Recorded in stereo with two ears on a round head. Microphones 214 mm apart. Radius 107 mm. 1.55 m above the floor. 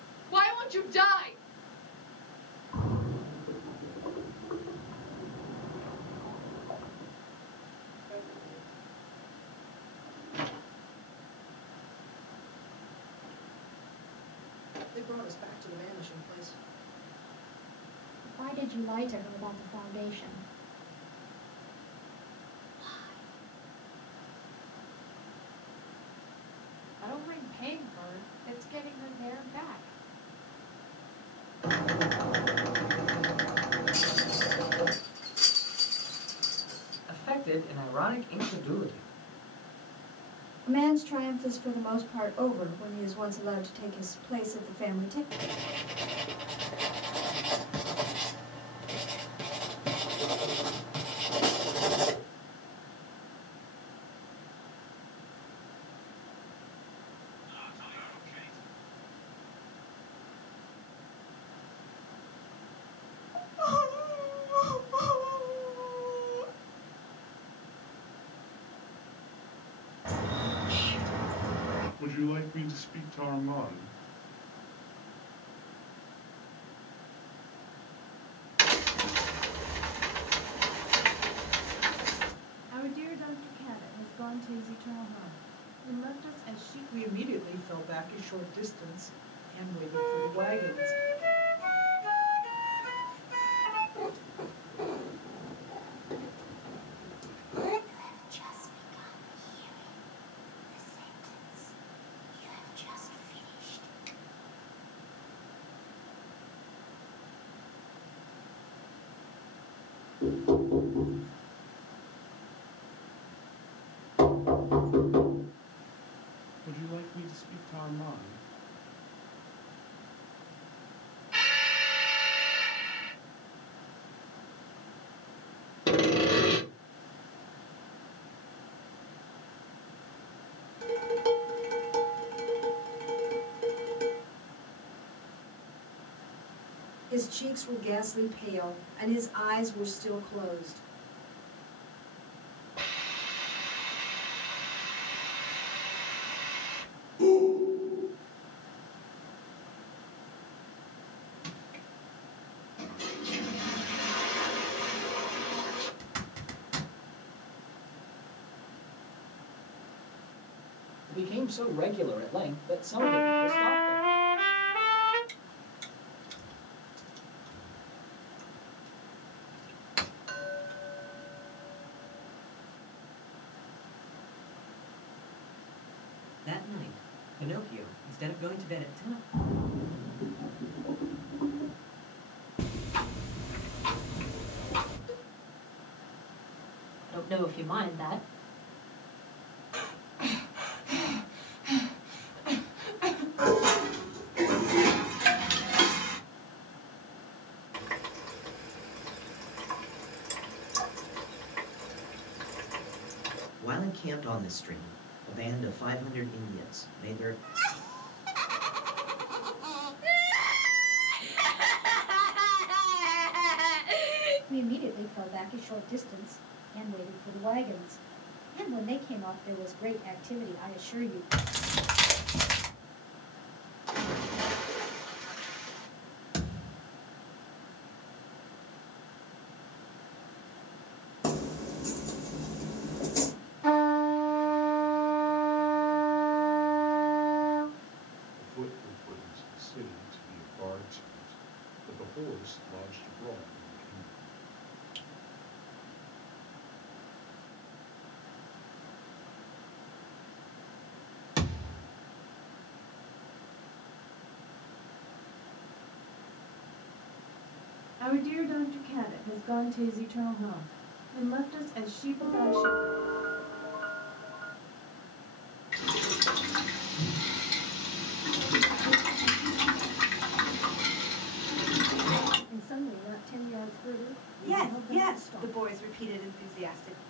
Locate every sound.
0.3 s a shout: 40° left (ahead or behind), 0.9 m
2.7 s a splash: 70° left (ahead or behind), 0.7 m
8.1 s a drawer: 30° right (ahead or behind), 0.9 m
14.9 s a woman speaking: 40° right (ahead or behind), 1.5 m
18.2 s a woman speaking: 30° right (ahead or behind), 0.7 m
22.8 s whispering: 50° right (ahead or behind), 0.7 m
27.0 s a woman speaking: 15° right (ahead or behind), 1.5 m
31.6 s typing on a keyboard: 50° right (ahead or behind), 1.6 m
33.9 s a rattle: 10° left (ahead or behind), 1.2 m
37.1 s a man speaking: 70° left (ahead or behind), 1.2 m
38.4 s a snare drum: 5° left (ahead or behind), 0.5 m
40.7 s a woman speaking: 20° right (ahead or behind), 1.5 m
45.3 s writing: 5° right (ahead or behind), 0.6 m
51.4 s a snare drum: 20° left (ahead or behind), 1.1 m
57.5 s whispering: 20° right (ahead or behind), 1.7 m
63.4 s crying: 85° left, 0.8 m
70.0 s a bird: 10° right (ahead or behind), 0.9 m
72.0 s a man speaking: 60° left (ahead or behind), 0.9 m
78.6 s a crack: 10° right (ahead or behind), 1.5 m
82.7 s a woman speaking: 65° right (ahead or behind), 0.6 m
86.9 s a woman speaking: 60° right (ahead or behind), 0.9 m
89.9 s a flute: 40° left (ahead or behind), 1.0 m
94.0 s a cat meowing: 20° left (ahead or behind), 0.8 m
97.9 s whispering: 10° right (ahead or behind), 2 m
104.1 s a finger snap: 25° left (ahead or behind), 0.6 m
110.2 s knocking: 25° left (ahead or behind), 0.9 m
116.6 s a man speaking: 15° left (ahead or behind), 0.5 m
121.3 s an alarm: 5° right (ahead or behind), 0.9 m
125.9 s sawing: 20° left (ahead or behind), 0.8 m
130.8 s dishes clattering: 35° right (ahead or behind), 0.7 m
137.1 s a woman speaking: 60° right (ahead or behind), 1.7 m
142.8 s a hiss: 40° right (ahead or behind), 1.8 m
147.2 s a shout: 50° left (ahead or behind), 1.1 m
151.4 s crushing: 35° right (ahead or behind), 1.3 m
152.8 s a toilet flushing: 35° left (ahead or behind), 1.1 m
156.0 s a zipper: 90° right, 0.9 m
161.1 s a man speaking: 25° right (ahead or behind), 1.4 m
163.0 s a trumpet: 35° right (ahead or behind), 1.4 m
165.3 s chewing: 40° right (ahead or behind), 1.0 m
170.3 s a chime: 55° right (ahead or behind), 1.8 m
176.4 s a man speaking: 30° right (ahead or behind), 1.0 m
179.3 s a splash: 45° left (ahead or behind), 0.5 m
182.6 s ticking: 25° left (ahead or behind), 0.8 m
185.1 s a cowbell: 60° left (ahead or behind), 0.8 m
187.1 s a woman speaking: centre (ahead or behind), 1.5 m
189.7 s breathing: 5° right (ahead or behind), 2.5 m
193.4 s dishes clattering: 35° right (ahead or behind), 0.9 m
197.7 s a running tap: 10° right (ahead or behind), 1.8 m
203.6 s a man speaking: 40° left (ahead or behind), 1.0 m
207.4 s laughter: 75° right (ahead or behind), 0.7 m
210.0 s crying: 50° right (ahead or behind), 0.6 m
214.5 s a woman speaking: 15° right (ahead or behind), 0.8 m
221.3 s tearing paper: centre (ahead or behind), 0.8 m
223.9 s a splash: 5° left (ahead or behind), 0.8 m
226.3 s a thud: 20° right (ahead or behind), 0.9 m
231.2 s keys jangling: 15° left (ahead or behind), 0.8 m
233.6 s a trumpet: 5° right (ahead or behind), 1.7 m
238.4 s a man speaking: 15° right (ahead or behind), 0.9 m
244.9 s a finger snap: 60° right (ahead or behind), 1.9 m
251.4 s a thud: 15° right (ahead or behind), 0.9 m
258.0 s a woman speaking: 30° right (ahead or behind), 0.8 m
262.2 s a piano: 50° right (ahead or behind), 1.5 m
265.7 s boiling: 55° left (ahead or behind), 0.8 m
272.5 s a woman speaking: 35° left (ahead or behind), 0.5 m
274.4 s a woman speaking: 30° right (ahead or behind), 1.2 m